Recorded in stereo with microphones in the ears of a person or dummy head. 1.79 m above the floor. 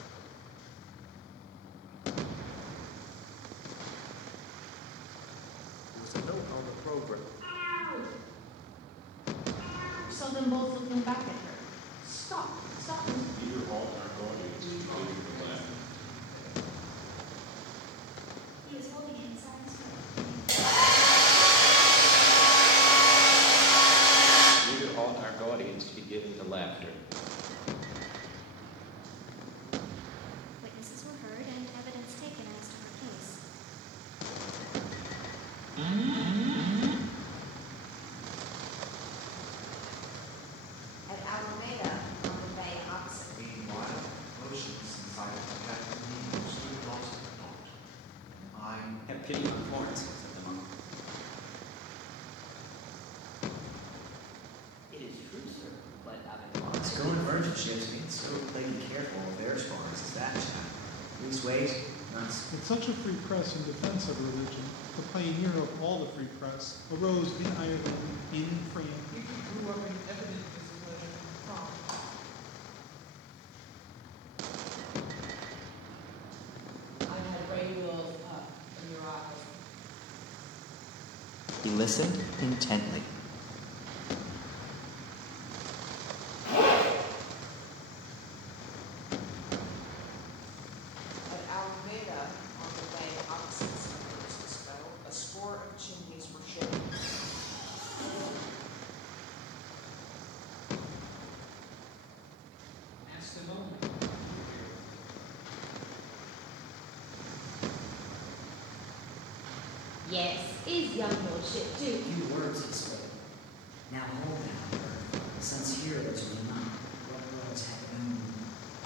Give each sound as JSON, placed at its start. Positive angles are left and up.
{"t": 6.0, "sound": "a man speaking", "side_deg": 60, "distance_m": 0.8}
{"t": 7.3, "sound": "a cat meowing", "side_deg": -45, "distance_m": 4.5}
{"t": 10.1, "sound": "a woman speaking", "side_deg": 10, "distance_m": 1.7}
{"t": 13.3, "sound": "a man speaking", "side_deg": -15, "distance_m": 2.0}
{"t": 14.6, "sound": "a woman speaking", "side_deg": 75, "distance_m": 2.5}
{"t": 18.6, "sound": "a woman speaking", "side_deg": -25, "distance_m": 4.5}
{"t": 20.5, "sound": "a hair dryer", "side_deg": 15, "distance_m": 2.0}
{"t": 24.6, "sound": "a man speaking", "side_deg": 10, "distance_m": 1.4}
{"t": 30.6, "sound": "a woman speaking", "side_deg": -60, "distance_m": 0.9}
{"t": 35.8, "sound": "an alarm", "side_deg": -35, "distance_m": 1.0}
{"t": 41.1, "sound": "a woman speaking", "side_deg": 20, "distance_m": 1.5}
{"t": 43.4, "sound": "a man speaking", "side_deg": 10, "distance_m": 2.5}
{"t": 49.1, "sound": "a man speaking", "side_deg": 40, "distance_m": 1.3}
{"t": 54.9, "sound": "a man speaking", "side_deg": 10, "distance_m": 1.9}
{"t": 56.6, "sound": "a man speaking", "side_deg": -40, "distance_m": 1.5}
{"t": 62.5, "sound": "a man speaking", "side_deg": 70, "distance_m": 0.5}
{"t": 69.1, "sound": "a woman speaking", "side_deg": -20, "distance_m": 2.0}
{"t": 71.9, "sound": "a clap", "side_deg": 80, "distance_m": 3.5}
{"t": 77.1, "sound": "a woman speaking", "side_deg": -35, "distance_m": 3.0}
{"t": 81.6, "sound": "a man speaking", "side_deg": 25, "distance_m": 0.6}
{"t": 86.5, "sound": "a zipper", "side_deg": 60, "distance_m": 2.5}
{"t": 91.3, "sound": "a woman speaking", "side_deg": 25, "distance_m": 1.2}
{"t": 96.9, "sound": "a cupboard door", "side_deg": 70, "distance_m": 2.5}
{"t": 103.1, "sound": "a man speaking", "side_deg": 85, "distance_m": 2.5}
{"t": 110.0, "sound": "a woman speaking", "side_deg": -5, "distance_m": 1.3}
{"t": 112.1, "sound": "a man speaking", "side_deg": 50, "distance_m": 1.9}